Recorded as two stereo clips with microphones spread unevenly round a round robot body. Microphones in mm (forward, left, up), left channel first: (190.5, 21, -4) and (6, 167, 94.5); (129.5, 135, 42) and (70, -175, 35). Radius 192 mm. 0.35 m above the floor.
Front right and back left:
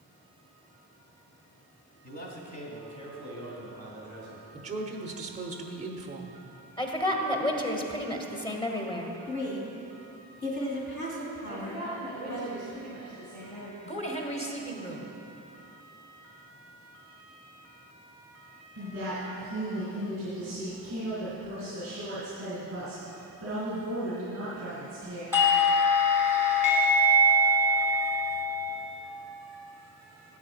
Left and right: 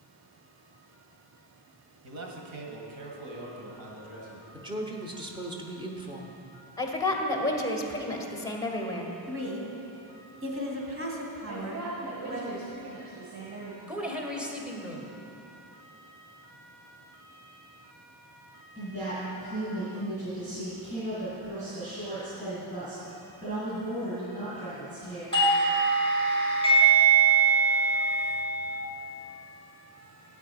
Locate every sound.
2.0 s a man speaking: 70° right, 1.9 m; by 4.4 s 120° right, 2.5 m
4.5 s a woman speaking: 140° right, 1.0 m
6.8 s a woman speaking: straight ahead, 1.7 m
9.3 s a woman speaking: 55° right, 2.5 m
11.5 s a woman speaking: 120° right, 1.7 m
13.8 s a woman speaking: 15° right, 2.0 m
18.8 s a woman speaking: 170° right, 4 m
25.3 s a doorbell: 10° left, 2.5 m